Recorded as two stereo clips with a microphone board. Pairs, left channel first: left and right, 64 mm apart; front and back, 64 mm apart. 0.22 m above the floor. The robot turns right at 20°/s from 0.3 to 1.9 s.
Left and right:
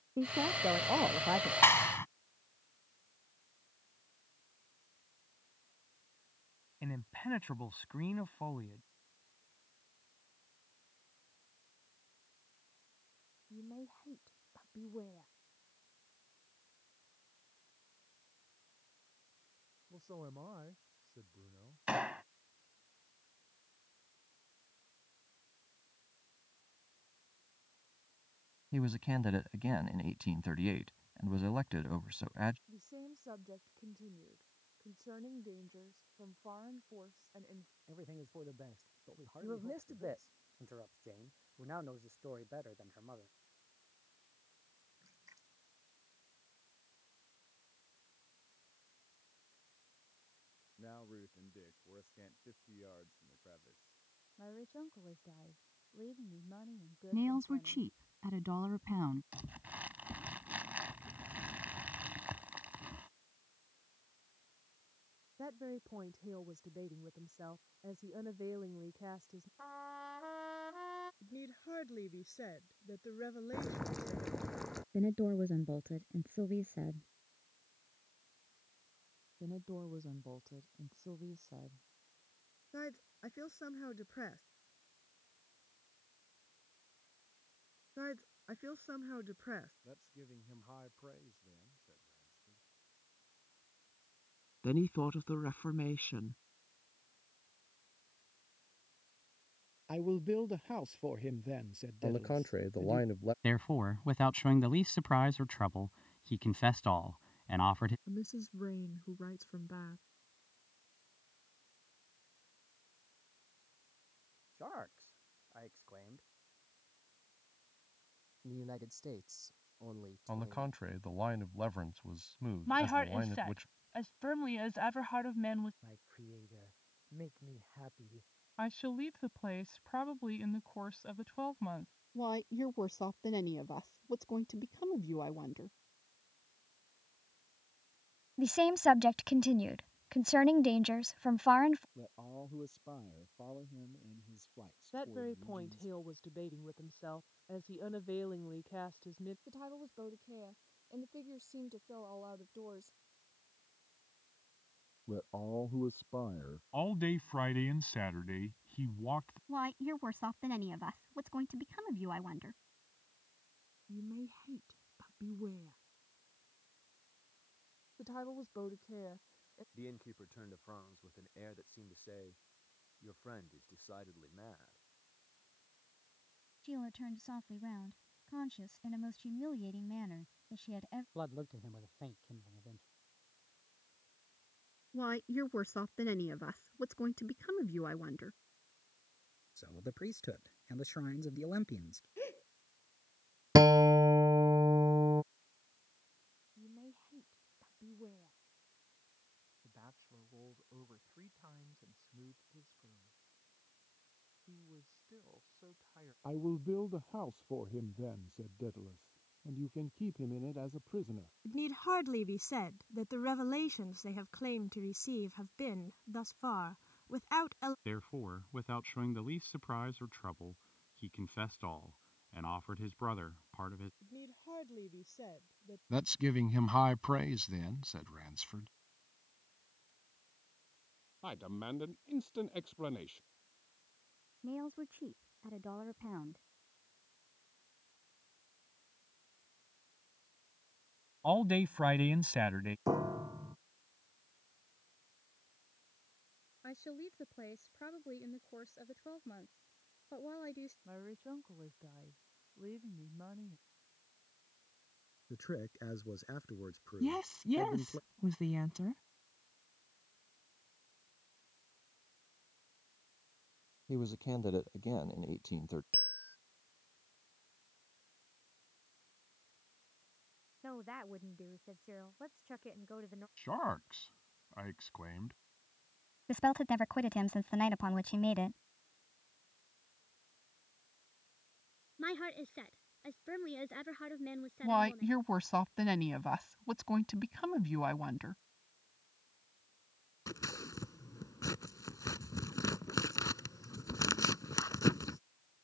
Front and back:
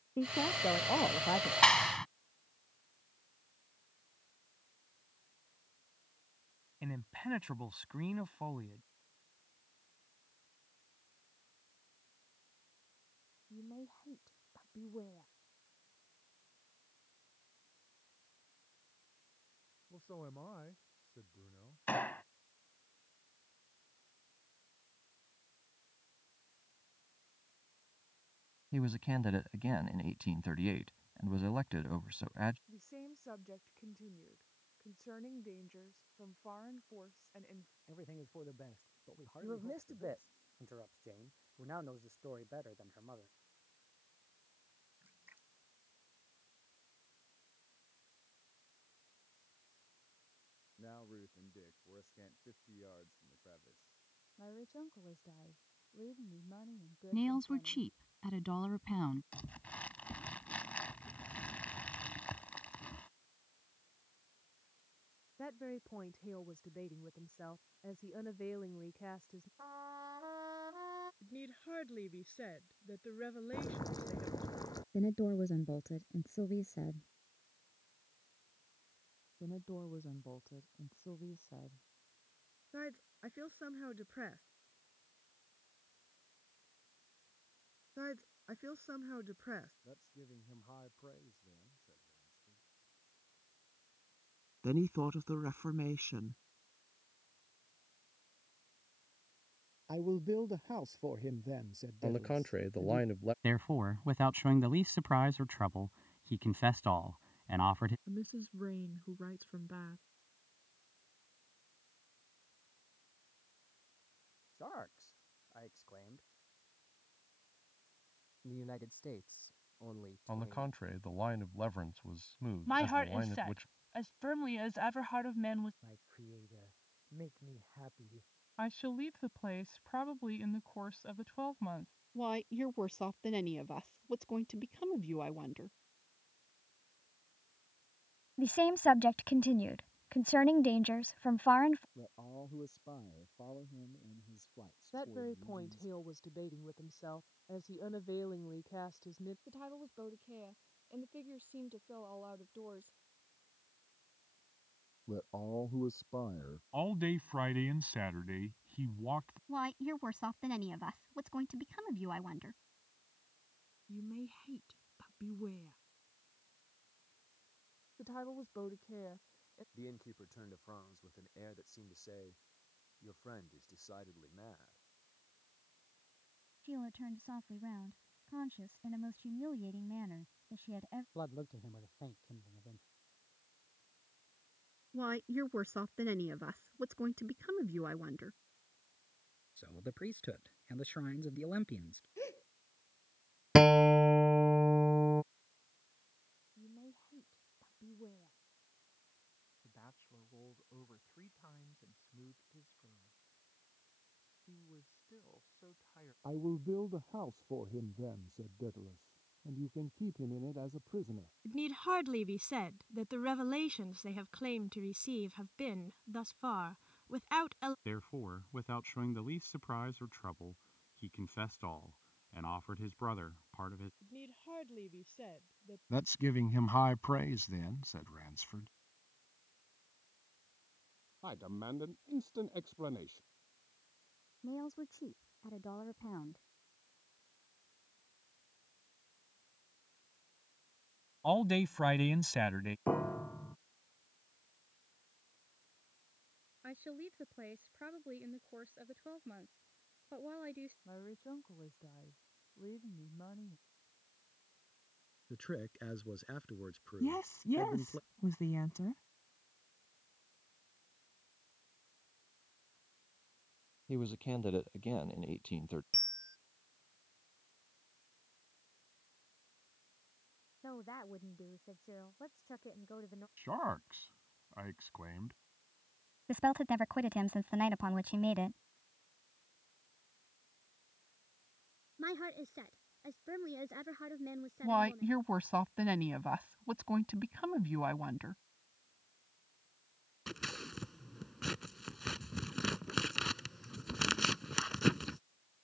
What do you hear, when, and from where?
0.2 s a woman speaking: 50° right; by 1.5 s 25° right
1.6 s a clap: 70° left; by 2.1 s 75° left
6.8 s a man speaking: 120° left
13.5 s a woman speaking: 30° left
19.9 s a man speaking: 65° right
21.9 s a gunshot: 35° right
28.7 s a man speaking: 140° right
32.7 s a woman speaking: 85° right
37.9 s a man speaking: 55° right
39.4 s a man speaking: 140° right
45.0 s a splash: 125° right
50.8 s a man speaking: 35° left
54.4 s a woman speaking: 25° left
57.1 s a woman speaking: 75° right
59.3 s crumpling: 50° right
65.4 s a woman speaking: 75° right
69.6 s a trumpet: 170° right
71.2 s a woman speaking: 65° left
73.5 s boiling: 5° left
74.9 s a woman speaking: 30° right
79.4 s a woman speaking: 55° right
82.7 s a woman speaking: 120° left
88.0 s a woman speaking: 140° right
89.8 s a man speaking: 5° right
94.6 s a woman speaking: 145° left
99.9 s a man speaking: 165° right
102.0 s a man speaking: 75° left
103.4 s a man speaking: 150° left
108.1 s a woman speaking: 120° left
114.5 s a man speaking: 35° right
118.4 s a man speaking: 65° right
120.3 s a man speaking: 30° right
122.7 s a woman speaking: 65° left
125.8 s a man speaking: 145° right
128.6 s a woman speaking: 40° left
132.2 s a woman speaking: 80° left
138.4 s a woman speaking: 15° right
141.9 s a man speaking: 5° left
144.9 s a woman speaking: 25° left
149.5 s a woman speaking: 120° right
155.1 s a man speaking: 35° left
156.7 s a man speaking: 135° left
159.5 s a woman speaking: 120° right
163.9 s a woman speaking: 95° right
168.0 s a woman speaking: 50° left
169.7 s a man speaking: 30° left
176.6 s a woman speaking: 165° left
181.2 s a man speaking: 10° right
184.9 s a woman speaking: 135° left
189.6 s a man speaking: 60° left
192.2 s a gasp: 40° left
193.6 s a guitar: 100° right
196.6 s a woman speaking: 30° right
199.6 s a woman speaking: 50° right
206.2 s a man speaking: 170° right
211.4 s a woman speaking: 110° left
217.8 s a man speaking: 35° left
224.0 s a woman speaking: 70° left
225.9 s a man speaking: 20° right
231.2 s a man speaking: 175° right
234.4 s a woman speaking: 25° right
241.2 s a man speaking: 95° right
242.9 s a piano: 65° right
246.6 s a woman speaking: 120° left
250.8 s a woman speaking: 25° right
255.3 s a man speaking: 75° left
257.0 s a woman speaking: 10° right
263.9 s a man speaking: 70° left
265.9 s a bell: 145° left
270.6 s a woman speaking: 15° right
273.4 s a man speaking: 150° left
276.3 s a woman speaking: 140° left
282.0 s a woman speaking: 165° left
284.6 s a woman speaking: 175° right
290.3 s scissors: 85° left